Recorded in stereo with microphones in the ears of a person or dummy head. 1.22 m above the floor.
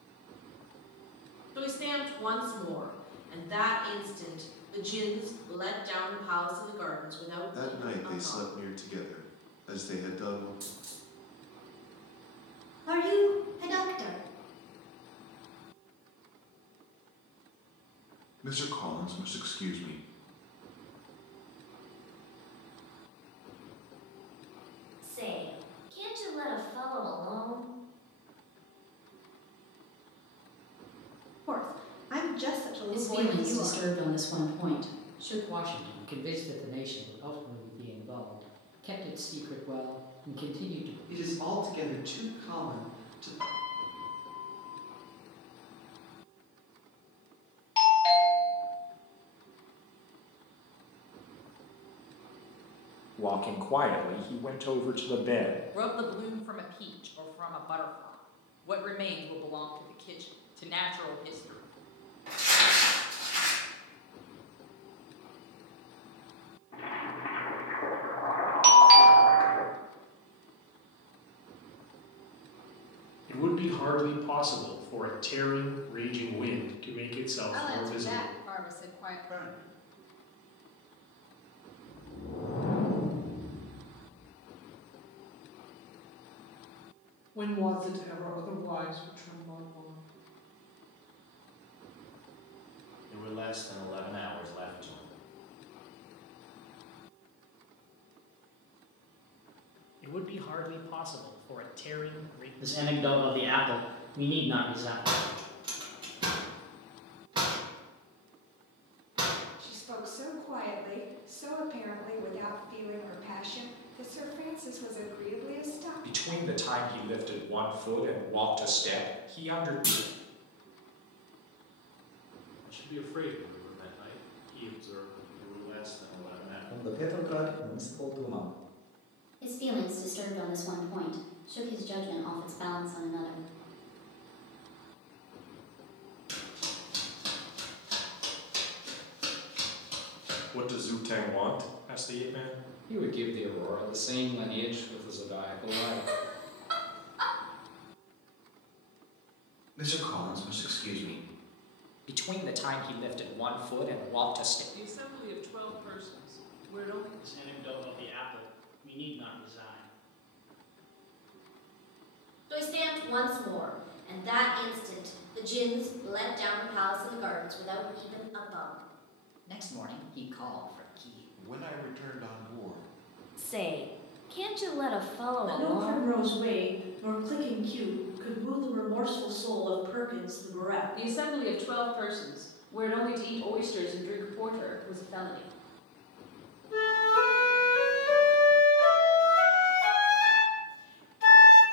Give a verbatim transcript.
So he stamped once more, and that instant the Jinns let down the palace of the gardens without... That night they slept near together, as they had done... Are you a doctor? Mister Collins must excuse me. Say, can't you let a fellow alone? Of course. I'm just such a little boy. His feelings disturbed on this one point. Sir Washington, convinced that the nation would ultimately be involved, kept its secret well and continued to... It is altogether too common to... Walking quietly, he went over to the bed. Rub the bloom from a peach or from a butterfly. What remains will belong to the kitchen, to natural history. It would be hardly possible for a tearing, raging wind to make itself more visible. That, Barbara said quiet burn. When was it ever otherwise for Tremblant? There were less than eleven hours left to him. It would be hardly possible for a tearing... This anecdote of the apple, we need not resemble. She spoke so quietly, so apparently without feeling or passion, that Sir Francis was agreeably astonished. Between the time he lifted one foot and walked a step, he undertook. I should be afraid of the river that night, he observed that there were less than eleven hours. From the Petrograd Municipal Duma. His feelings, disturbed on this one point, shook his judgment off its balance on another. What does Zhu Tang want? asked the ape man. He would give the Aurora the same lineage with the zodiacal light. Mister Collins must excuse me. Between the time he lifted one foot and walked a step. The assembly of twelve persons. Were it only this anecdote of the apple, we need not resign. So he stamped once more, and that instant the Jinns let down the palace of the gardens without even a bump. Next morning, he called for a key. When I returned on board... Say, can't you let a fellow alone? No primrose way, nor clicking cue, could woo the remorseful soul of Perkins the bereft. The assembly of twelve persons, were it only to eat oysters and drink porter, was a felony.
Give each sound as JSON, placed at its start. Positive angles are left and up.
{"t": 1.6, "sound": "a woman speaking", "side_deg": -5, "distance_m": 1.9}
{"t": 7.5, "sound": "a man speaking", "side_deg": 65, "distance_m": 1.0}
{"t": 10.6, "sound": "a dropped coin", "side_deg": -50, "distance_m": 1.2}
{"t": 12.9, "sound": "a woman speaking", "side_deg": -15, "distance_m": 1.4}
{"t": 18.4, "sound": "a man speaking", "side_deg": 10, "distance_m": 0.6}
{"t": 25.0, "sound": "a woman speaking", "side_deg": -50, "distance_m": 1.6}
{"t": 31.5, "sound": "a woman speaking", "side_deg": 5, "distance_m": 1.5}
{"t": 32.9, "sound": "a woman speaking", "side_deg": -35, "distance_m": 2.0}
{"t": 35.5, "sound": "a man speaking", "side_deg": -15, "distance_m": 0.6}
{"t": 41.1, "sound": "a man speaking", "side_deg": -25, "distance_m": 1.8}
{"t": 43.4, "sound": "a piano", "side_deg": -20, "distance_m": 1.0}
{"t": 47.8, "sound": "a doorbell", "side_deg": 20, "distance_m": 0.9}
{"t": 53.2, "sound": "a man speaking", "side_deg": 5, "distance_m": 0.6}
{"t": 55.7, "sound": "a woman speaking", "side_deg": 45, "distance_m": 0.7}
{"t": 62.3, "sound": "crumpling", "side_deg": -35, "distance_m": 2.0}
{"t": 66.7, "sound": "boiling", "side_deg": 35, "distance_m": 1.1}
{"t": 68.6, "sound": "a doorbell", "side_deg": -45, "distance_m": 0.7}
{"t": 73.3, "sound": "a man speaking", "side_deg": 30, "distance_m": 1.0}
{"t": 77.5, "sound": "a woman speaking", "side_deg": 20, "distance_m": 0.8}
{"t": 79.3, "sound": "a man speaking", "side_deg": -10, "distance_m": 0.7}
{"t": 81.9, "sound": "a whoosh", "side_deg": 45, "distance_m": 0.9}
{"t": 87.3, "sound": "a woman speaking", "side_deg": 20, "distance_m": 1.4}
{"t": 93.1, "sound": "a man speaking", "side_deg": -10, "distance_m": 1.2}
{"t": 100.0, "sound": "a man speaking", "side_deg": 35, "distance_m": 0.6}
{"t": 102.6, "sound": "a man speaking", "side_deg": -10, "distance_m": 0.7}
{"t": 105.0, "sound": "a door slam", "side_deg": -15, "distance_m": 1.0}
{"t": 109.6, "sound": "a woman speaking", "side_deg": -30, "distance_m": 1.6}
{"t": 116.0, "sound": "a man speaking", "side_deg": -55, "distance_m": 1.0}
{"t": 119.8, "sound": "a clunk", "side_deg": 15, "distance_m": 1.0}
{"t": 122.7, "sound": "a man speaking", "side_deg": 85, "distance_m": 0.8}
{"t": 125.4, "sound": "a man speaking", "side_deg": -45, "distance_m": 1.2}
{"t": 126.7, "sound": "a man speaking", "side_deg": 25, "distance_m": 1.8}
{"t": 129.4, "sound": "a woman speaking", "side_deg": 20, "distance_m": 1.8}
{"t": 136.3, "sound": "footsteps", "side_deg": -30, "distance_m": 1.7}
{"t": 140.5, "sound": "a man speaking", "side_deg": 35, "distance_m": 0.8}
{"t": 142.9, "sound": "a man speaking", "side_deg": -30, "distance_m": 1.0}
{"t": 145.7, "sound": "laughter", "side_deg": -70, "distance_m": 1.5}
{"t": 149.8, "sound": "a man speaking", "side_deg": -5, "distance_m": 2.0}
{"t": 152.1, "sound": "a man speaking", "side_deg": 60, "distance_m": 0.6}
{"t": 154.7, "sound": "a woman speaking", "side_deg": -70, "distance_m": 0.6}
{"t": 157.2, "sound": "a man speaking", "side_deg": 0, "distance_m": 1.7}
{"t": 162.5, "sound": "a woman speaking", "side_deg": -25, "distance_m": 1.5}
{"t": 169.5, "sound": "a man speaking", "side_deg": 30, "distance_m": 0.9}
{"t": 171.4, "sound": "a man speaking", "side_deg": -35, "distance_m": 0.5}
{"t": 173.4, "sound": "a woman speaking", "side_deg": 10, "distance_m": 0.7}
{"t": 175.5, "sound": "a woman speaking", "side_deg": -50, "distance_m": 1.5}
{"t": 180.9, "sound": "a woman speaking", "side_deg": 15, "distance_m": 1.1}
{"t": 186.7, "sound": "a flute", "side_deg": 75, "distance_m": 1.0}